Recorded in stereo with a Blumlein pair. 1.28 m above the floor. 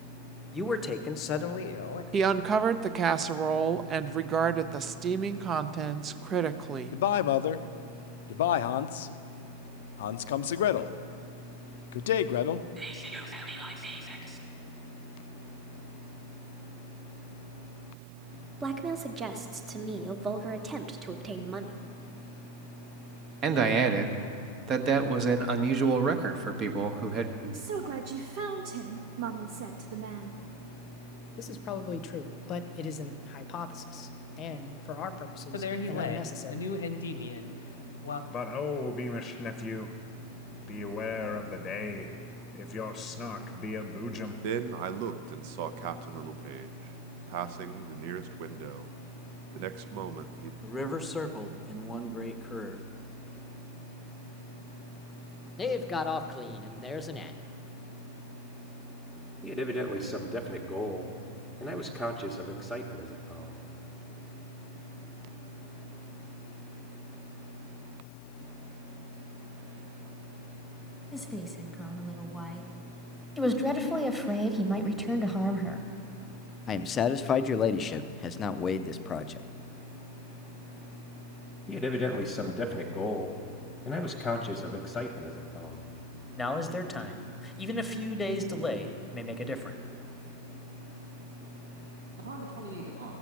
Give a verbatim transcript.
You were taken suddenly ill. He uncovered the casserole and regarded the steaming contents critically. Goodbye, Mother. Goodbye, Hans. Hans comes to Gretel. Good day, Gretel. Blackmail suggests to me a vulgar attempt to obtain money. And I added that that was an unusual record for people who had... So glad you found him, Mummy said to the man. This is probably true, but it is an hypothesis, and for our purposes, but there you unnecessary. New and deviant. Well, but oh, Beamish nephew, beware of the day. If your snark be a boojum. Then I looked and saw Captain Littlepage passing the nearest window. The next moment, he... The river circled in one great curve. They've got off clean, and there's an end. He had evidently some definite goal, and I was conscious of excitement as I followed. His face had grown a little white. He was dreadfully afraid he might return to harm her. I am satisfied your ladyship has not weighed this project. He had evidently some definite goal, and I was conscious of excitement as I followed. Now is their time. Even a few days' delay may make a difference.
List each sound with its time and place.
0.5 s a man speaking: 5° left, 0.9 m; by 2.0 s 70° left, 0.9 m
2.1 s a woman speaking: 25° right, 0.6 m
6.9 s a man speaking: 55° left, 0.5 m
12.8 s whispering: 10° right, 1.4 m
18.6 s a woman speaking: 20° right, 1.1 m
23.4 s a man speaking: 35° right, 0.9 m
27.4 s a woman speaking: 50° right, 0.9 m
31.4 s a man speaking: 35° left, 0.8 m
35.5 s a man speaking: 65° left, 0.8 m
38.3 s a man speaking: 20° left, 0.9 m
44.4 s a man speaking: 45° right, 0.6 m
50.6 s a man speaking: 5° left, 0.9 m
55.6 s a man speaking: 15° left, 0.8 m
59.4 s a man speaking: 5° right, 1.1 m
71.1 s a woman speaking: straight ahead, 1.5 m
73.4 s a woman speaking: 5° right, 1.5 m
76.7 s a man speaking: 25° left, 0.5 m
81.7 s a man speaking: 20° left, 1.0 m
86.4 s a man speaking: 10° left, 1.2 m
92.2 s a man speaking: 70° right, 1.7 m